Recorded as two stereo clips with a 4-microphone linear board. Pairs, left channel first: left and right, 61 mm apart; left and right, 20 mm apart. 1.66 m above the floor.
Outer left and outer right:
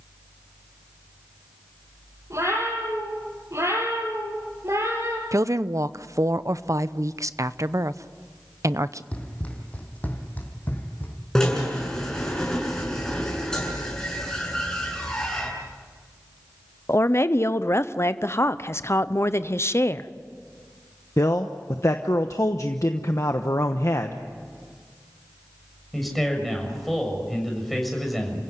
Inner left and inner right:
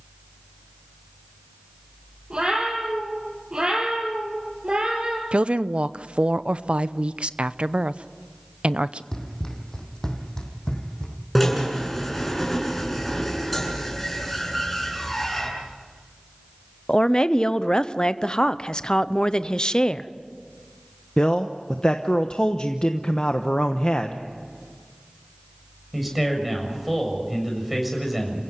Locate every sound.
2.3 s a cat meowing: 50° right (ahead or behind), 7.5 m
5.3 s a woman speaking: 55° right (ahead or behind), 0.6 m
9.1 s running footsteps: 20° left (ahead or behind), 3 m; by 11.2 s 30° left (ahead or behind), 4 m
11.3 s a drill: 10° left (ahead or behind), 7.5 m
16.9 s a woman speaking: 45° left (ahead or behind), 0.8 m
21.2 s a man speaking: 55° left (ahead or behind), 1.1 m
25.9 s a man speaking: centre (ahead or behind), 7 m